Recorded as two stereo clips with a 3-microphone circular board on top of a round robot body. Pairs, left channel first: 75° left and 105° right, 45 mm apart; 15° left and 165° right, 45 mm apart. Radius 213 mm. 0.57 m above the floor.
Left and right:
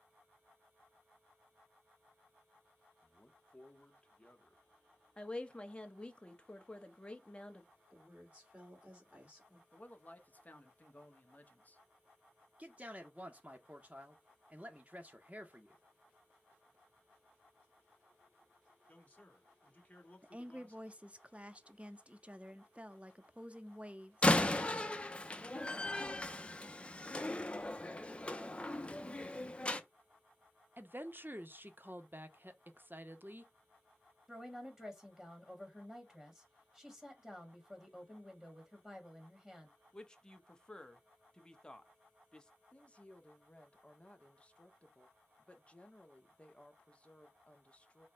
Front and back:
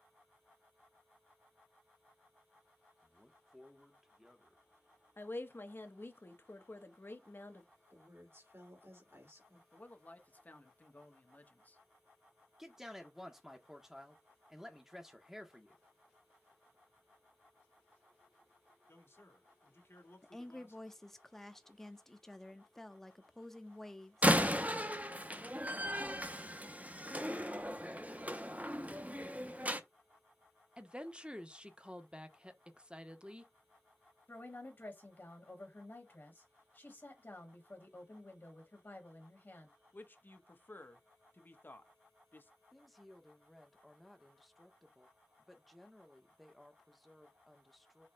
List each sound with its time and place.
3.0 s a man speaking: 120° left, 0.9 m
5.2 s a woman speaking: 15° left, 0.9 m
7.9 s a woman speaking: 165° right, 2 m
9.7 s a man speaking: 45° left, 1.0 m
12.6 s a man speaking: 90° right, 0.9 m
18.9 s a man speaking: 20° left, 1.6 m
20.2 s a woman speaking: 60° right, 0.7 m
24.2 s a door slam: 140° left, 0.5 m
30.8 s a woman speaking: 105° right, 0.8 m
34.3 s a woman speaking: 15° right, 1.3 m
39.9 s a man speaking: 10° left, 0.9 m
42.7 s a woman speaking: 105° left, 1.0 m